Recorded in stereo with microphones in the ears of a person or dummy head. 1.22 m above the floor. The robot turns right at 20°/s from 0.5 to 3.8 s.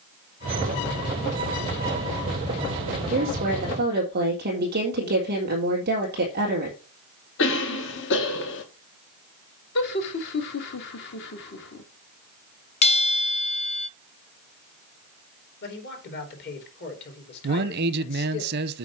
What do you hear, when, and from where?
3.1 s a woman speaking: 35° right (ahead or behind), 3.5 m; by 6.8 s 50° right (ahead or behind), 3.5 m
7.4 s a cough: 60° left (ahead or behind), 1.3 m
9.8 s laughter: 60° left (ahead or behind), 2 m
12.8 s a bell: 30° left (ahead or behind), 0.6 m
15.6 s a man speaking: 55° left (ahead or behind), 3.5 m
17.4 s a man speaking: 50° right (ahead or behind), 0.7 m